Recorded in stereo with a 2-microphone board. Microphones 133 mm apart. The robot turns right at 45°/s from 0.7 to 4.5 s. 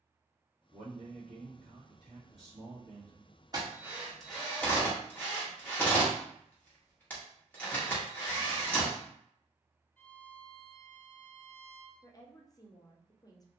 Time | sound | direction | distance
0.7 | a man speaking | 115° right | 1.9 m
3.5 | a drill | 30° right (ahead or behind) | 1.2 m
10.0 | a violin | 10° left (ahead or behind) | 0.6 m
12.0 | a woman speaking | 30° left (ahead or behind) | 0.6 m